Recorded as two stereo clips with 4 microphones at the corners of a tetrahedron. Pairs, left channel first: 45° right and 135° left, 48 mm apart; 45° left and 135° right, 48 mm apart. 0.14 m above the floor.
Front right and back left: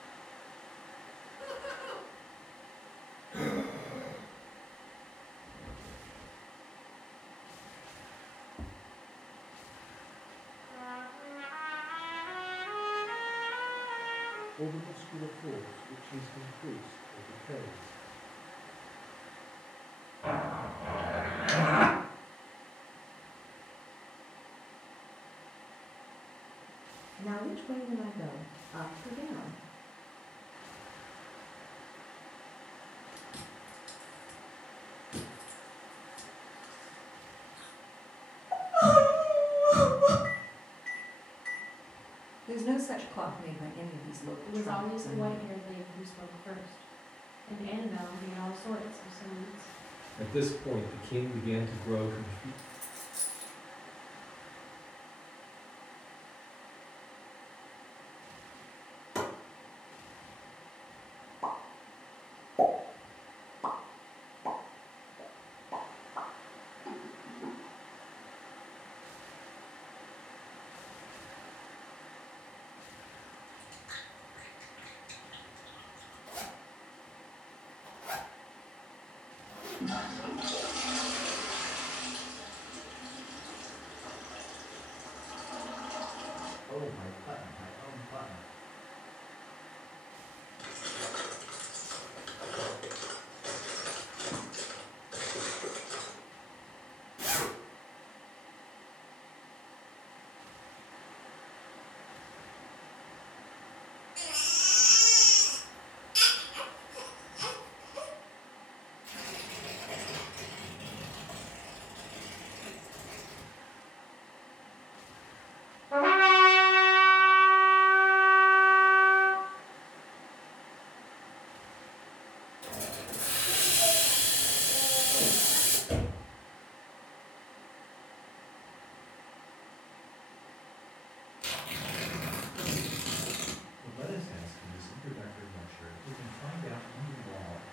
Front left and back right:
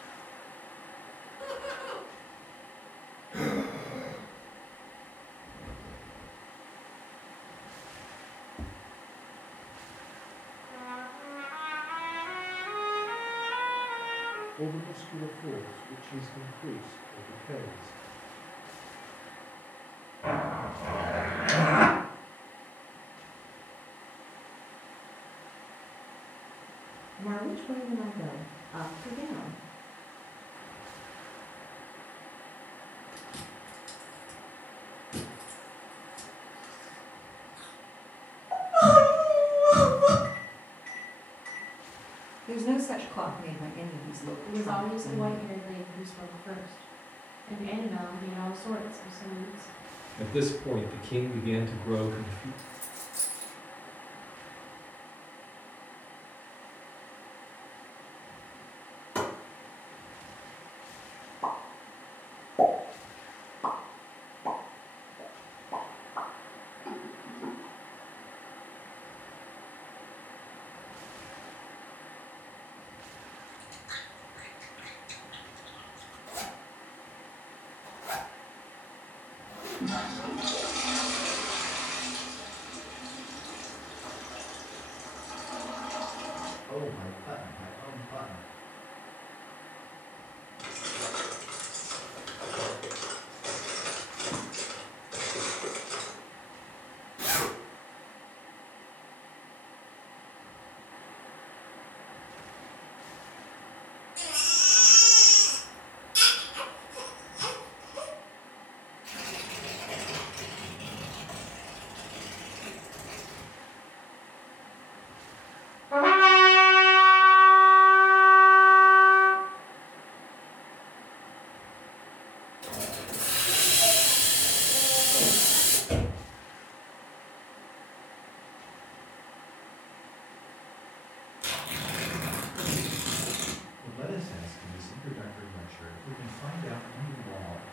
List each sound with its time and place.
1.4 s laughter: 90° left, 1.0 m
3.3 s breathing: straight ahead, 0.9 m
8.6 s tapping: 90° left, 0.7 m
10.6 s a trumpet: 145° right, 0.6 m
14.6 s a man speaking: 45° right, 1.8 m
20.2 s a zipper: 60° left, 0.8 m
27.2 s a woman speaking: 150° right, 1.4 m
33.1 s chewing: 165° left, 1.7 m
38.5 s crying: 55° right, 1.2 m
40.2 s a microwave: 15° left, 0.9 m
42.5 s a woman speaking: 40° left, 1.1 m
44.4 s a woman speaking: 90° right, 1.1 m
50.2 s a man speaking: 55° right, 1.5 m
52.6 s a dropped coin: 40° left, 1.2 m
59.1 s chopping: 45° left, 1.9 m
61.4 s a pop: 40° left, 0.9 m
66.8 s a rattle: 75° left, 1.3 m
73.5 s chewing: 25° left, 1.5 m
76.3 s a zipper: 25° left, 1.1 m
79.8 s a toilet flushing: 155° left, 1.0 m
86.7 s a man speaking: 5° left, 1.9 m
90.6 s keys jangling: 10° right, 0.7 m
97.2 s a zipper: 40° left, 1.5 m
104.2 s a baby crying: 30° left, 0.9 m
109.0 s tearing paper: 30° right, 1.6 m
115.9 s a trumpet: 10° left, 1.5 m
122.6 s a hiss: 10° right, 1.7 m
125.9 s a door slam: 175° right, 1.2 m
131.4 s tearing paper: 110° right, 0.6 m
133.8 s a man speaking: 80° left, 1.5 m